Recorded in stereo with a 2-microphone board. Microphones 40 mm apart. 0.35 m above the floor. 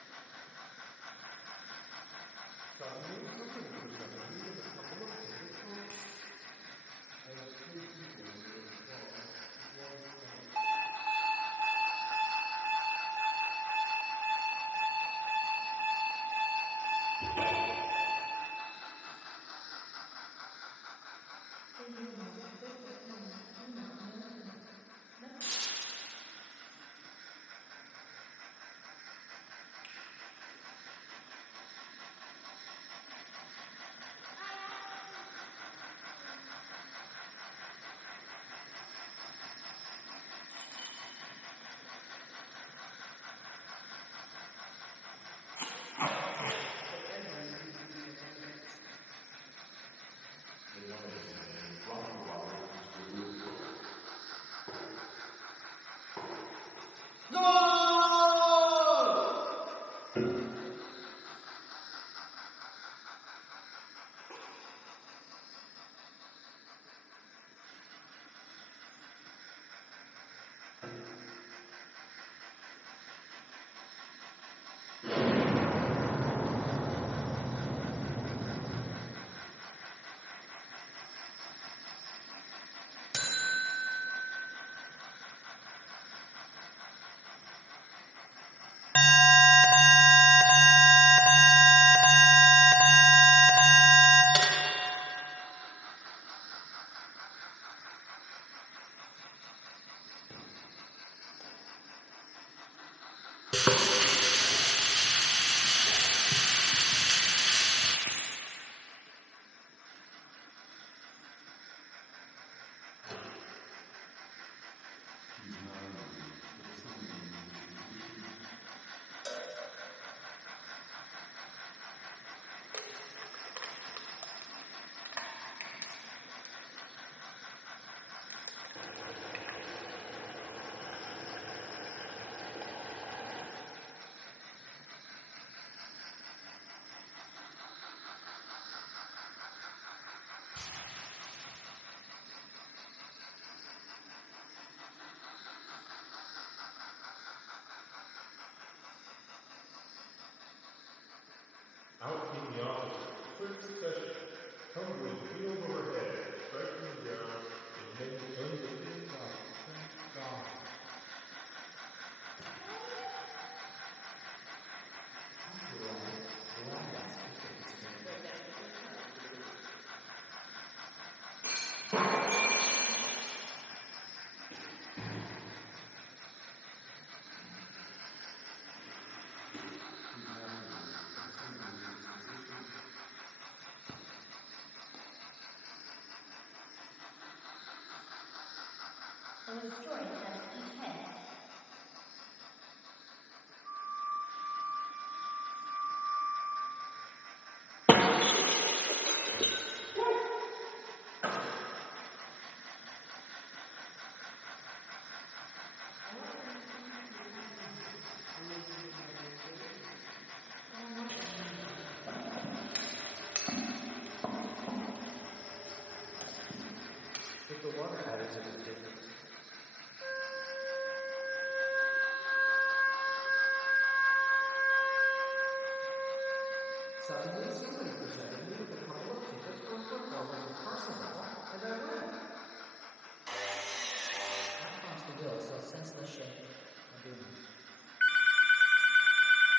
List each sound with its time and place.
2.7 s a man speaking: 40° right (ahead or behind), 1.2 m
5.9 s a dropped coin: 45° left (ahead or behind), 1.7 m
7.2 s a man speaking: 50° left (ahead or behind), 2 m
10.6 s an alarm clock: 75° right (ahead or behind), 1.1 m
17.2 s a cupboard door: 50° left (ahead or behind), 2.5 m
21.8 s a woman speaking: 30° left (ahead or behind), 1.9 m
25.4 s breaking glass: 75° left (ahead or behind), 2.5 m
29.8 s a finger snap: 45° right (ahead or behind), 1.0 m
34.4 s a child speaking: 45° left (ahead or behind), 0.5 m
40.5 s a clink: 50° left (ahead or behind), 0.8 m
45.6 s tape being pulled: 80° left, 0.9 m
46.9 s a woman speaking: 10° left (ahead or behind), 1.4 m
50.7 s a man speaking: 35° left (ahead or behind), 2 m
53.5 s dishes clattering: 60° left (ahead or behind), 2 m
57.3 s a shout: 35° left (ahead or behind), 1.7 m
60.1 s a piano: 50° left (ahead or behind), 0.9 m
64.3 s a snare drum: 70° left (ahead or behind), 2 m
70.8 s a piano: 30° right (ahead or behind), 0.7 m
75.0 s an explosion: 15° left (ahead or behind), 2 m
83.1 s a buzzer: 15° right (ahead or behind), 1.4 m
89.0 s an alarm: 35° left (ahead or behind), 0.6 m
94.3 s typing on a keyboard: 20° left (ahead or behind), 1.1 m
100.3 s an explosion: 15° right (ahead or behind), 1.6 m
103.5 s frying: 20° right (ahead or behind), 0.7 m
108.1 s a dropped coin: 40° left (ahead or behind), 0.9 m
113.0 s a microwave: 25° right (ahead or behind), 1.4 m
115.3 s a man speaking: 10° right (ahead or behind), 2 m
119.2 s a cowbell: 5° right (ahead or behind), 0.7 m
122.7 s crumpling: 45° right (ahead or behind), 0.6 m
128.8 s boiling: 50° right (ahead or behind), 1.2 m
140.6 s frying: 30° left (ahead or behind), 2.5 m
152.0 s a man speaking: 45° left (ahead or behind), 1.3 m
158.8 s a man speaking: 50° left (ahead or behind), 1.3 m
162.4 s a squeak: 10° right (ahead or behind), 0.9 m
165.5 s a man speaking: 10° left (ahead or behind), 1.7 m
168.0 s a man speaking: 10° left (ahead or behind), 1.3 m
171.4 s a clunk: 60° right (ahead or behind), 2 m
174.5 s a rattle: 55° left (ahead or behind), 2.5 m
180.1 s a man speaking: 35° right (ahead or behind), 2 m
183.9 s an explosion: 30° right (ahead or behind), 0.7 m
189.5 s a woman speaking: 25° left (ahead or behind), 1.7 m
193.7 s a flute: 70° right (ahead or behind), 0.6 m
197.9 s breaking glass: 40° left (ahead or behind), 0.8 m
201.2 s a door slam: 60° right (ahead or behind), 1.3 m
206.1 s a woman speaking: 30° left (ahead or behind), 2.5 m
211.1 s scissors: 35° right (ahead or behind), 1.1 m
217.5 s a man speaking: 25° right (ahead or behind), 1.0 m
220.0 s a flute: 5° right (ahead or behind), 1.0 m
227.0 s a man speaking: 20° right (ahead or behind), 1.3 m
233.3 s sawing: 15° right (ahead or behind), 0.9 m
234.6 s a man speaking: 5° left (ahead or behind), 0.9 m
238.0 s a phone ringing: 30° left (ahead or behind), 0.6 m